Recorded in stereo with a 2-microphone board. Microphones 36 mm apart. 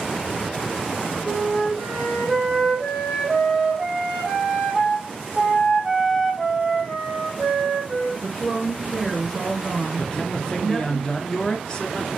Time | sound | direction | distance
1.2 | a flute | 20° right (ahead or behind) | 4 m
8.2 | a woman speaking | centre (ahead or behind) | 2 m
10.0 | a man speaking | 20° left (ahead or behind) | 1.6 m